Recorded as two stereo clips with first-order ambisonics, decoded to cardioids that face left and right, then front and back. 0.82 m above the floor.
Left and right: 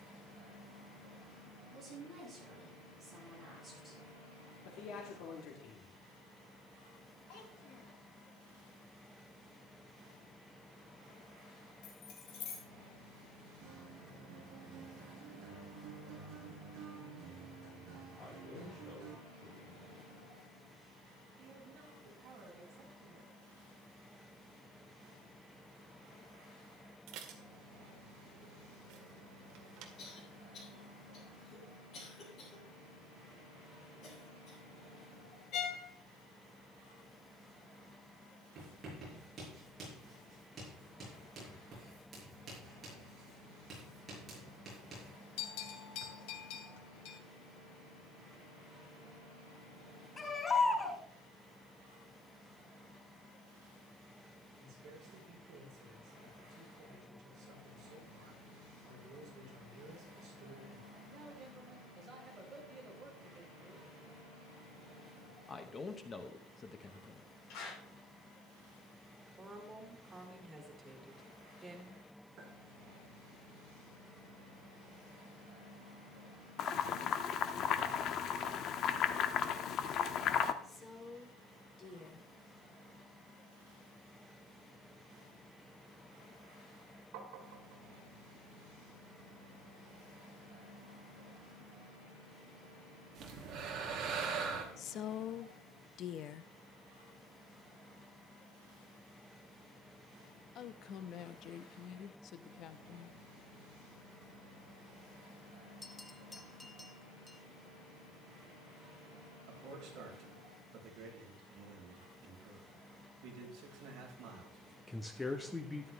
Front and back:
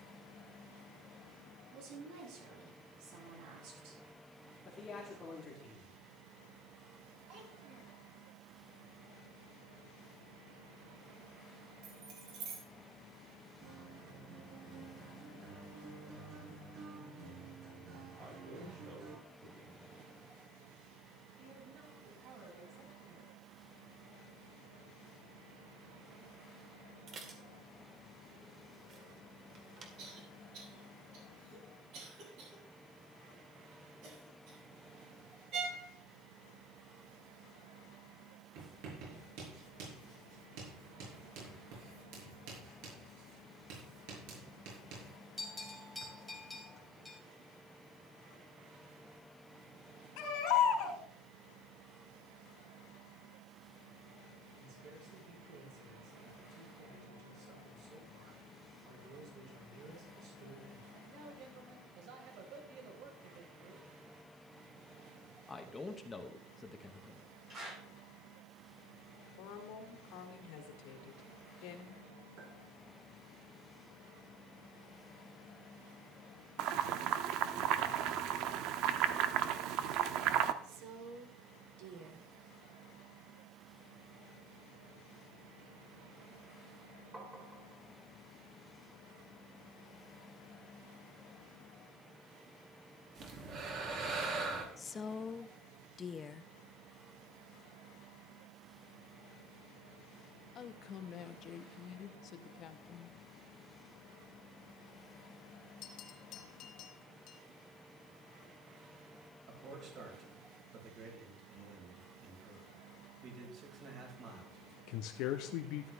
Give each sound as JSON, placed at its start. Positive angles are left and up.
{"t": 1.7, "sound": "a woman speaking", "azimuth_deg": -160, "distance_m": 5.5}
{"t": 4.7, "sound": "a man speaking", "azimuth_deg": 75, "distance_m": 2.5}
{"t": 7.3, "sound": "a child speaking", "azimuth_deg": 130, "distance_m": 4.5}
{"t": 11.8, "sound": "keys jangling", "azimuth_deg": 130, "distance_m": 3.0}
{"t": 13.6, "sound": "a guitar", "azimuth_deg": -140, "distance_m": 5.5}
{"t": 18.2, "sound": "a man speaking", "azimuth_deg": 140, "distance_m": 6.0}
{"t": 21.4, "sound": "a woman speaking", "azimuth_deg": -145, "distance_m": 5.0}
{"t": 27.1, "sound": "dishes clattering", "azimuth_deg": -120, "distance_m": 1.8}
{"t": 30.0, "sound": "a cough", "azimuth_deg": 145, "distance_m": 8.0}
{"t": 35.5, "sound": "a violin", "azimuth_deg": 135, "distance_m": 1.5}
{"t": 38.5, "sound": "writing", "azimuth_deg": -160, "distance_m": 6.5}
{"t": 45.4, "sound": "a bell", "azimuth_deg": 85, "distance_m": 2.5}
{"t": 50.2, "sound": "a baby crying", "azimuth_deg": 20, "distance_m": 4.0}
{"t": 54.5, "sound": "a man speaking", "azimuth_deg": -150, "distance_m": 7.5}
{"t": 60.9, "sound": "a man speaking", "azimuth_deg": -155, "distance_m": 3.5}
{"t": 65.5, "sound": "a man speaking", "azimuth_deg": 55, "distance_m": 1.0}
{"t": 67.5, "sound": "a clap", "azimuth_deg": 120, "distance_m": 6.5}
{"t": 69.4, "sound": "a woman speaking", "azimuth_deg": -15, "distance_m": 1.9}
{"t": 72.4, "sound": "a clink", "azimuth_deg": -150, "distance_m": 7.5}
{"t": 76.6, "sound": "boiling", "azimuth_deg": 145, "distance_m": 0.7}
{"t": 80.6, "sound": "a woman speaking", "azimuth_deg": 165, "distance_m": 2.5}
{"t": 87.1, "sound": "tapping", "azimuth_deg": -105, "distance_m": 3.0}
{"t": 93.2, "sound": "breathing", "azimuth_deg": -130, "distance_m": 1.9}
{"t": 94.8, "sound": "a woman speaking", "azimuth_deg": 60, "distance_m": 0.5}
{"t": 100.5, "sound": "a woman speaking", "azimuth_deg": 50, "distance_m": 0.7}
{"t": 105.8, "sound": "a bell", "azimuth_deg": 10, "distance_m": 0.8}
{"t": 109.5, "sound": "a man speaking", "azimuth_deg": -130, "distance_m": 3.5}
{"t": 114.9, "sound": "a man speaking", "azimuth_deg": 5, "distance_m": 0.6}